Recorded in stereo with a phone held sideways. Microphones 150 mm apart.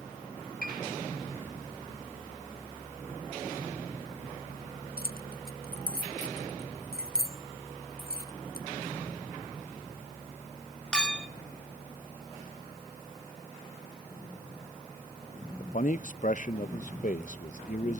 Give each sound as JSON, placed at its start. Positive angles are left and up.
{"t": 0.6, "sound": "a piano", "side_deg": 70, "distance_m": 6.0}
{"t": 5.0, "sound": "keys jangling", "side_deg": 80, "distance_m": 0.6}
{"t": 10.9, "sound": "a clink", "side_deg": 5, "distance_m": 1.0}
{"t": 15.6, "sound": "a man speaking", "side_deg": 55, "distance_m": 0.6}